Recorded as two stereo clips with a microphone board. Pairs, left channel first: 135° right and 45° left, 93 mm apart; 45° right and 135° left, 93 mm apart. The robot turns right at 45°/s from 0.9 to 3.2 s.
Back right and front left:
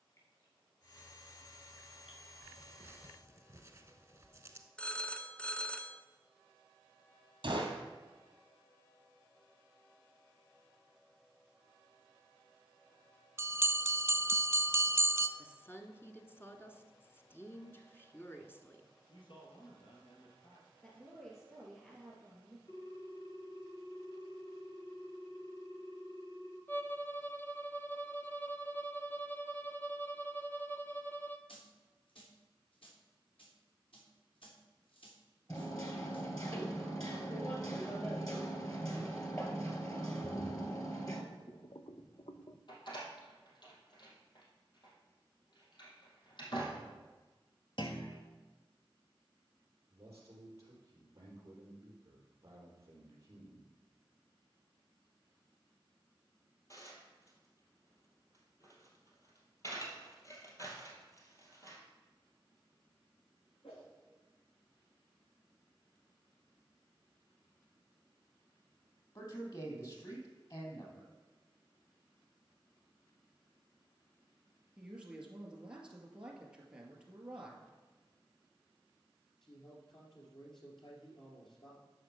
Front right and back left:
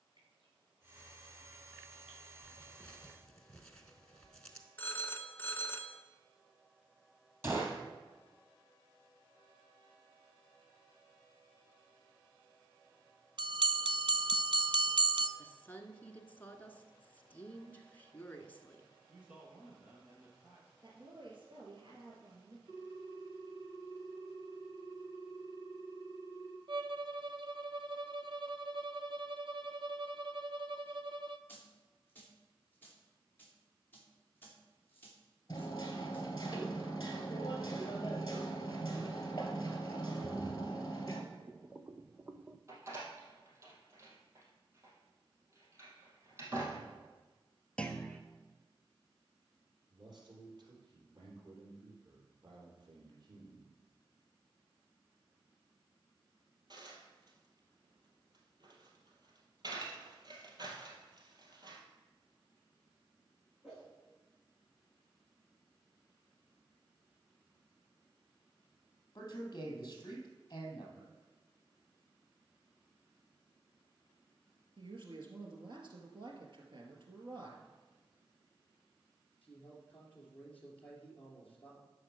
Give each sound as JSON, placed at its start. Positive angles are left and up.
{"t": 0.2, "sound": "dripping", "azimuth_deg": 160, "distance_m": 6.0}
{"t": 2.4, "sound": "tearing paper", "azimuth_deg": -10, "distance_m": 1.1}
{"t": 4.8, "sound": "a phone ringing", "azimuth_deg": -75, "distance_m": 0.8}
{"t": 7.4, "sound": "a gunshot", "azimuth_deg": 70, "distance_m": 2.0}
{"t": 13.4, "sound": "a bell", "azimuth_deg": 105, "distance_m": 0.5}
{"t": 15.4, "sound": "a woman speaking", "azimuth_deg": -95, "distance_m": 1.2}
{"t": 19.1, "sound": "a man speaking", "azimuth_deg": -150, "distance_m": 2.5}
{"t": 20.8, "sound": "a woman speaking", "azimuth_deg": 140, "distance_m": 2.5}
{"t": 22.7, "sound": "a ringtone", "azimuth_deg": 180, "distance_m": 1.7}
{"t": 26.7, "sound": "a violin", "azimuth_deg": 160, "distance_m": 0.6}
{"t": 31.5, "sound": "a dropped coin", "azimuth_deg": -115, "distance_m": 4.5}
{"t": 35.5, "sound": "hammering", "azimuth_deg": -90, "distance_m": 2.5}
{"t": 40.2, "sound": "a splash", "azimuth_deg": -155, "distance_m": 1.0}
{"t": 42.7, "sound": "a door slam", "azimuth_deg": -165, "distance_m": 3.0}
{"t": 47.8, "sound": "a clunk", "azimuth_deg": -125, "distance_m": 1.2}
{"t": 49.9, "sound": "a man speaking", "azimuth_deg": 100, "distance_m": 4.0}
{"t": 56.7, "sound": "dishes clattering", "azimuth_deg": 170, "distance_m": 2.5}
{"t": 63.6, "sound": "a whoosh", "azimuth_deg": -135, "distance_m": 5.5}
{"t": 69.2, "sound": "a man speaking", "azimuth_deg": -95, "distance_m": 3.5}
{"t": 74.8, "sound": "a man speaking", "azimuth_deg": 125, "distance_m": 2.0}
{"t": 79.4, "sound": "a man speaking", "azimuth_deg": -115, "distance_m": 3.5}